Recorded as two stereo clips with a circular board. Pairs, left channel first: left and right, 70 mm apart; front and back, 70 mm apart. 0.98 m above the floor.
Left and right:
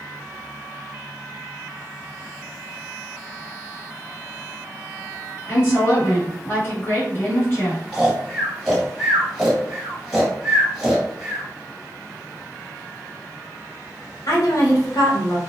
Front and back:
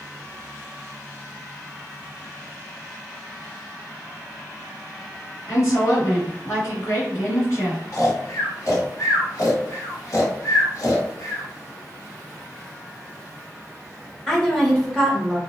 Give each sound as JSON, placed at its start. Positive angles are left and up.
{"t": 5.5, "sound": "a woman speaking", "azimuth_deg": 35, "distance_m": 1.5}
{"t": 7.9, "sound": "snoring", "azimuth_deg": -5, "distance_m": 1.2}
{"t": 14.3, "sound": "a woman speaking", "azimuth_deg": 80, "distance_m": 1.0}